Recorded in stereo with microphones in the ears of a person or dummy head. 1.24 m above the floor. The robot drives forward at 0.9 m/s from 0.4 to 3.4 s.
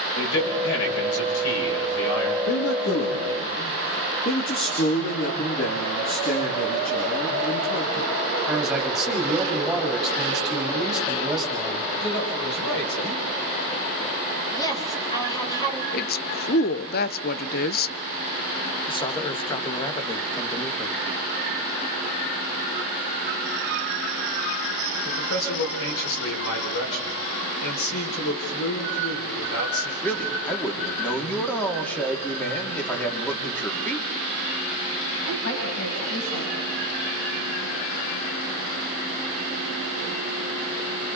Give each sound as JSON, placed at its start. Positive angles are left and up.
{"t": 0.1, "sound": "a man speaking", "side_deg": 75, "distance_m": 7.0}
{"t": 2.5, "sound": "a man speaking", "side_deg": 55, "distance_m": 2.0}
{"t": 8.5, "sound": "a man speaking", "side_deg": 0, "distance_m": 4.5}
{"t": 12.0, "sound": "a man speaking", "side_deg": 70, "distance_m": 7.0}
{"t": 14.5, "sound": "a woman speaking", "side_deg": 25, "distance_m": 5.0}
{"t": 15.9, "sound": "a woman speaking", "side_deg": 45, "distance_m": 0.8}
{"t": 18.9, "sound": "a man speaking", "side_deg": 20, "distance_m": 1.5}
{"t": 25.1, "sound": "a man speaking", "side_deg": 80, "distance_m": 6.0}
{"t": 30.0, "sound": "a man speaking", "side_deg": 5, "distance_m": 3.0}
{"t": 35.3, "sound": "a woman speaking", "side_deg": 70, "distance_m": 8.0}